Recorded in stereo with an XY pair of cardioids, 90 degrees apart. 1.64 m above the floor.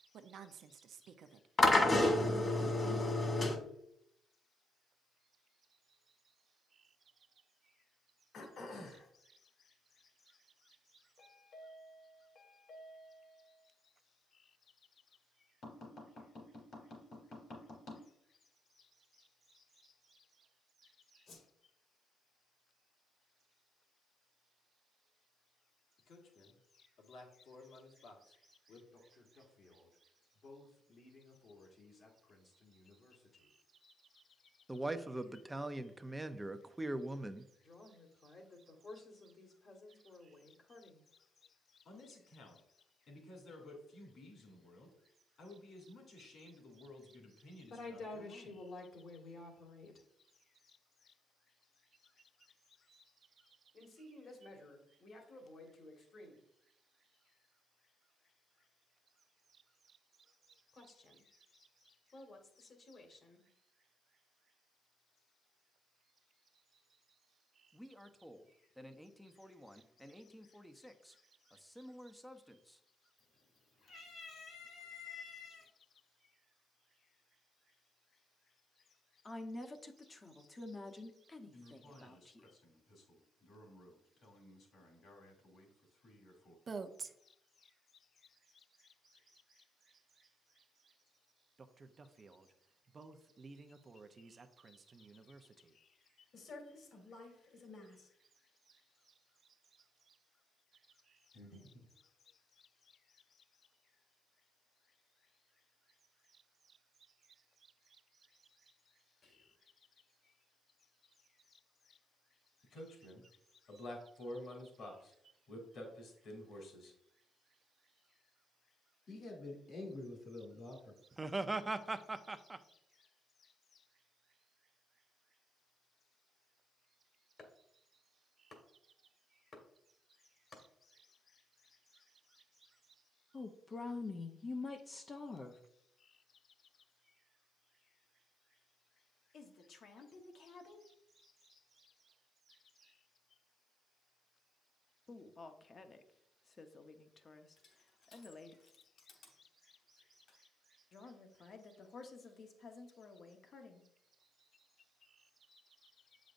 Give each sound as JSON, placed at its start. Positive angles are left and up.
{"t": 0.1, "sound": "a woman speaking", "azimuth_deg": -70, "distance_m": 0.7}
{"t": 1.6, "sound": "a drill", "azimuth_deg": 35, "distance_m": 1.6}
{"t": 8.3, "sound": "throat clearing", "azimuth_deg": 65, "distance_m": 2.5}
{"t": 11.2, "sound": "a chime", "azimuth_deg": 70, "distance_m": 1.3}
{"t": 15.6, "sound": "tapping", "azimuth_deg": 65, "distance_m": 3.5}
{"t": 21.3, "sound": "a whoosh", "azimuth_deg": 70, "distance_m": 2.0}
{"t": 26.0, "sound": "a man speaking", "azimuth_deg": 70, "distance_m": 1.8}
{"t": 28.9, "sound": "a man speaking", "azimuth_deg": 60, "distance_m": 1.7}
{"t": 34.7, "sound": "a man speaking", "azimuth_deg": -15, "distance_m": 0.6}
{"t": 37.6, "sound": "a woman speaking", "azimuth_deg": 55, "distance_m": 1.6}
{"t": 41.9, "sound": "a man speaking", "azimuth_deg": 60, "distance_m": 2.5}
{"t": 47.7, "sound": "a woman speaking", "azimuth_deg": 60, "distance_m": 1.9}
{"t": 53.7, "sound": "a man speaking", "azimuth_deg": 50, "distance_m": 1.8}
{"t": 60.7, "sound": "a woman speaking", "azimuth_deg": 45, "distance_m": 1.6}
{"t": 67.7, "sound": "a man speaking", "azimuth_deg": 0, "distance_m": 0.8}
{"t": 73.2, "sound": "a cat meowing", "azimuth_deg": 70, "distance_m": 3.5}
{"t": 79.2, "sound": "a woman speaking", "azimuth_deg": 25, "distance_m": 1.0}
{"t": 81.5, "sound": "a man speaking", "azimuth_deg": 65, "distance_m": 2.5}
{"t": 86.7, "sound": "a woman speaking", "azimuth_deg": -45, "distance_m": 0.7}
{"t": 91.6, "sound": "a man speaking", "azimuth_deg": -35, "distance_m": 0.7}
{"t": 96.3, "sound": "a woman speaking", "azimuth_deg": 65, "distance_m": 2.5}
{"t": 101.3, "sound": "breathing", "azimuth_deg": 65, "distance_m": 3.0}
{"t": 109.2, "sound": "whispering", "azimuth_deg": 65, "distance_m": 2.0}
{"t": 112.6, "sound": "a man speaking", "azimuth_deg": 65, "distance_m": 2.5}
{"t": 119.1, "sound": "a man speaking", "azimuth_deg": 55, "distance_m": 2.5}
{"t": 121.1, "sound": "laughter", "azimuth_deg": -25, "distance_m": 0.6}
{"t": 127.4, "sound": "chopping", "azimuth_deg": 50, "distance_m": 1.7}
{"t": 133.3, "sound": "a woman speaking", "azimuth_deg": 35, "distance_m": 0.7}
{"t": 139.3, "sound": "a woman speaking", "azimuth_deg": 65, "distance_m": 1.2}
{"t": 145.1, "sound": "a woman speaking", "azimuth_deg": 40, "distance_m": 0.9}
{"t": 147.6, "sound": "crushing", "azimuth_deg": 60, "distance_m": 2.5}
{"t": 150.9, "sound": "a woman speaking", "azimuth_deg": 55, "distance_m": 1.1}